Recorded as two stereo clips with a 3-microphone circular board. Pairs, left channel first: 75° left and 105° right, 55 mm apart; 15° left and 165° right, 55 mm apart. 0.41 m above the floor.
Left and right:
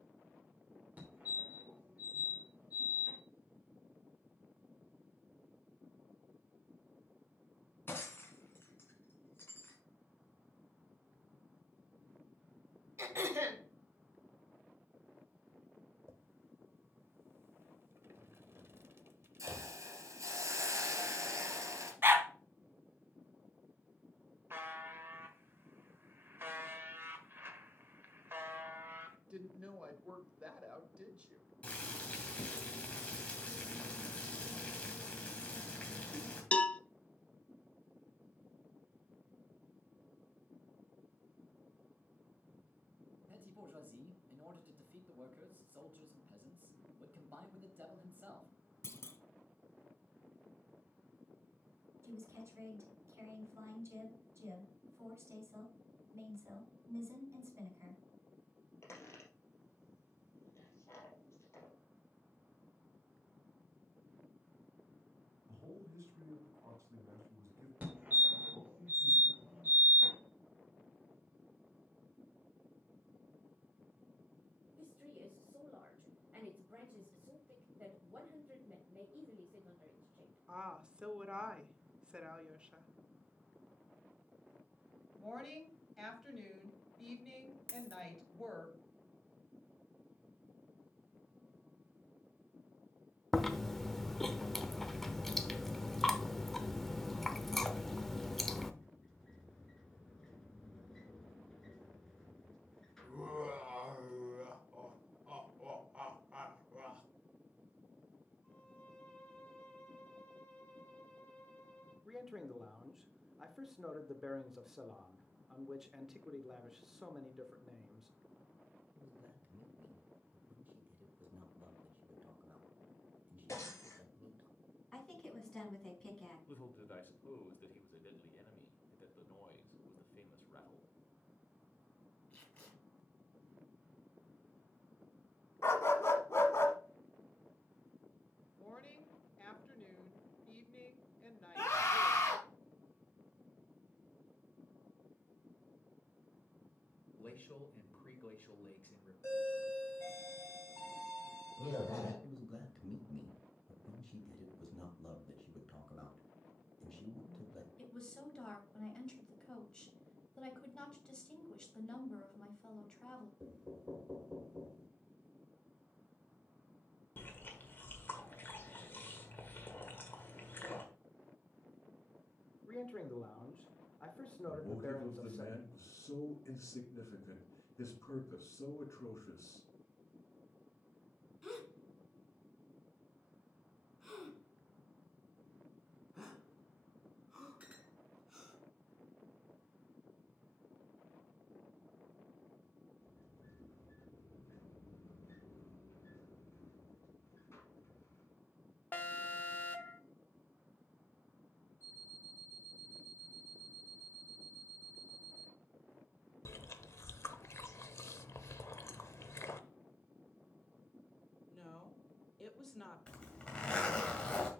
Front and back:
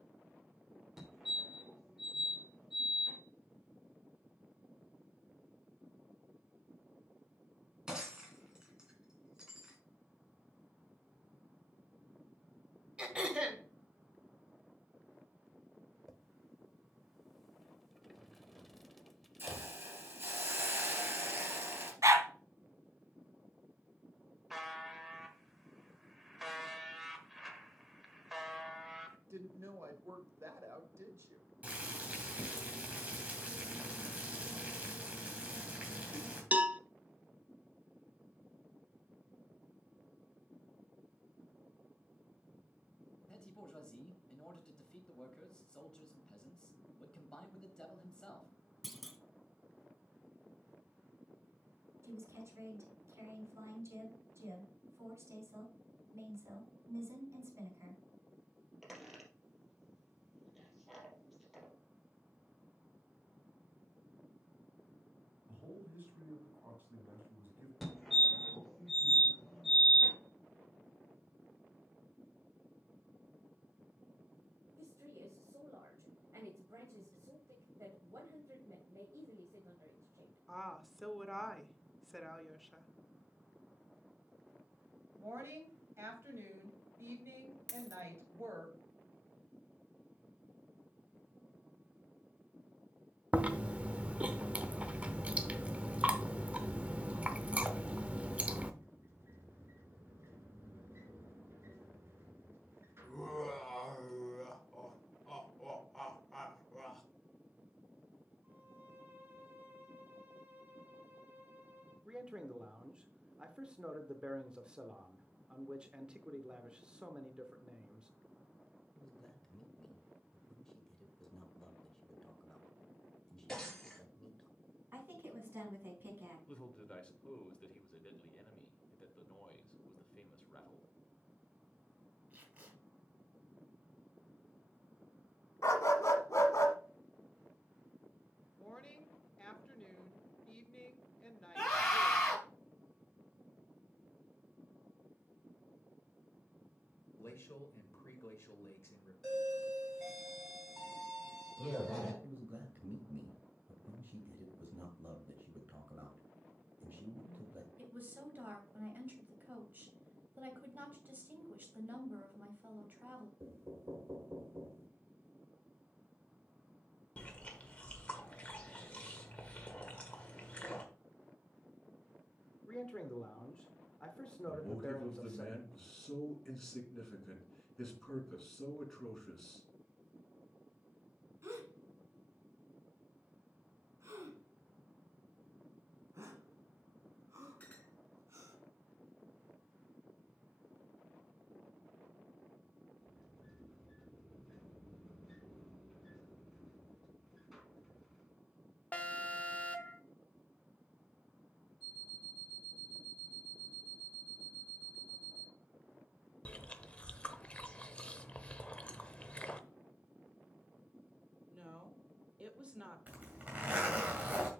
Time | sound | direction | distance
1.0 | a fire alarm | 85° right | 2 m
7.9 | breaking glass | 120° left | 3 m
13.0 | throat clearing | 95° right | 2 m
16.1 | a drawer | 70° right | 0.7 m
19.4 | a hiss | 115° right | 2 m
22.0 | a dog barking | 150° right | 1.2 m
24.5 | a buzzer | 75° right | 1.2 m
29.3 | a woman speaking | 170° right | 1.4 m
31.6 | boiling | 140° left | 2.5 m
36.5 | a cowbell | 140° left | 0.5 m
43.2 | a man speaking | 55° right | 2 m
48.8 | a clunk | 110° left | 1.0 m
52.0 | a woman speaking | 140° right | 4.5 m
58.8 | a squeak | 110° left | 2.5 m
65.5 | a man speaking | 110° right | 3 m
67.8 | a fire alarm | 70° right | 2.5 m
74.7 | a woman speaking | 160° right | 1.9 m
80.5 | a woman speaking | 75° right | 0.8 m
85.2 | a woman speaking | 170° left | 3 m
87.7 | a dropped coin | 65° right | 0.9 m
93.3 | chewing | 155° left | 0.7 m
98.8 | a sliding door | 155° left | 2.5 m
103.0 | laughter | 60° right | 1.6 m
108.4 | a violin | 145° left | 2 m
112.0 | a man speaking | 175° right | 0.7 m
119.0 | a man speaking | 60° right | 1.7 m
123.5 | breaking glass | 100° left | 4.5 m
124.9 | a woman speaking | 150° left | 4.5 m
126.5 | a man speaking | 70° left | 1.2 m
132.3 | tape being pulled | 135° left | 5.5 m
135.6 | a dog barking | 40° left | 1.3 m
138.6 | a woman speaking | 65° left | 0.8 m
141.6 | a scream | 105° left | 2.5 m
147.2 | a man speaking | 25° left | 1.2 m
149.2 | a doorbell | 105° left | 5 m
152.2 | a man speaking | 155° left | 1.8 m
157.8 | a woman speaking | 150° left | 2.5 m
163.4 | knocking | 175° right | 1.2 m
167.2 | chewing | 65° left | 1.6 m
172.7 | a man speaking | 60° left | 1.0 m
174.5 | a man speaking | 100° left | 3.5 m
181.4 | a gasp | 170° left | 2.5 m
187.6 | a clink | 40° right | 3 m
193.0 | a sliding door | 110° left | 2.5 m
198.9 | an alarm | 60° left | 0.5 m
201.8 | an alarm clock | 105° left | 4 m
206.4 | chewing | 85° left | 0.7 m
211.5 | a woman speaking | 150° left | 1.2 m
213.1 | a zipper | 145° left | 2 m